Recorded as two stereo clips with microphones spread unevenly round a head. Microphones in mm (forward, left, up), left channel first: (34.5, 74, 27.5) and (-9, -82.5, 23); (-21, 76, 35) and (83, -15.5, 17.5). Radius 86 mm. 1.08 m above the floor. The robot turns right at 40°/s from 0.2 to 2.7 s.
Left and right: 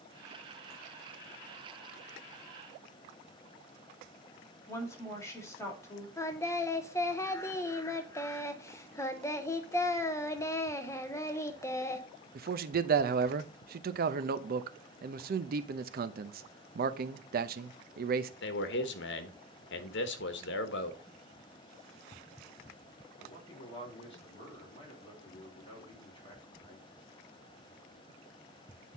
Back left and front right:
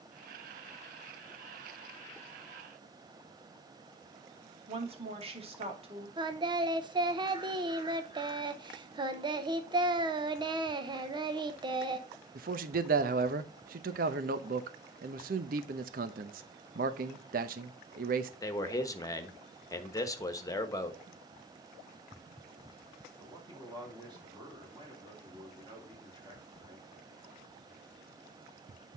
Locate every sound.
4.7 s a woman speaking: straight ahead, 2.5 m
6.2 s singing: 5° left, 1.0 m
12.3 s a man speaking: 75° right, 0.7 m
18.4 s a man speaking: 70° left, 1.3 m
23.2 s a man speaking: 15° left, 4 m